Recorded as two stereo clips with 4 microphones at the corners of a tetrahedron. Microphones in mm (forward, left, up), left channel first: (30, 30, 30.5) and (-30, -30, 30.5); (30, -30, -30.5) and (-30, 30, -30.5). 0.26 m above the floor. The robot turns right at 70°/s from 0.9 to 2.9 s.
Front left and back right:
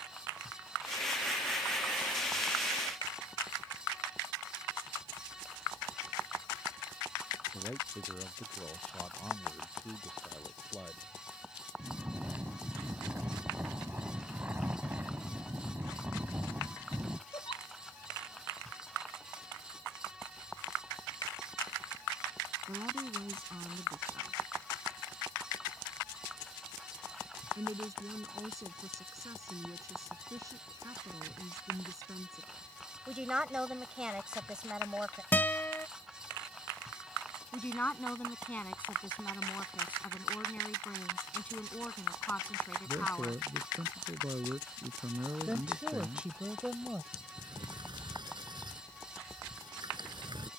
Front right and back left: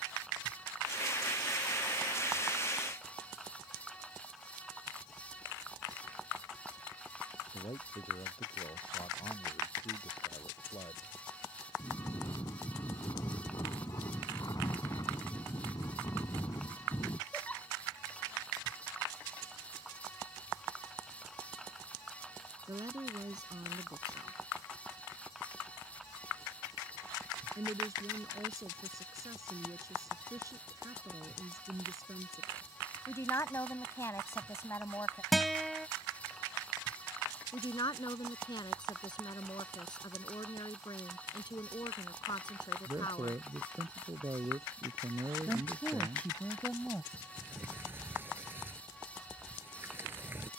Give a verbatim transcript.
The white figure of the girl shot onward through the scarlet flood. The ladder was on the bookshelf. And it is one also for success in which a sufficient capital is indispensable. We do not know the mechanics of this metamorphosis. We do not know the mechanics of this metamorphosis of an ordinary brain into an organ of concentrated Therefore, power. This principle by which we primarily understand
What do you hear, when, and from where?
7.5 s a man speaking: 35° right
11.8 s snoring: 70° right
17.3 s a giggle: 25° left
22.7 s a woman speaking: 170° left
27.6 s a woman speaking: straight behind
33.1 s a woman speaking: 60° right
35.3 s a guitar: 45° left
37.5 s a woman speaking: 25° right
42.9 s a man speaking: 175° left
45.5 s a woman speaking: 80° right
47.1 s a sliding door: 160° right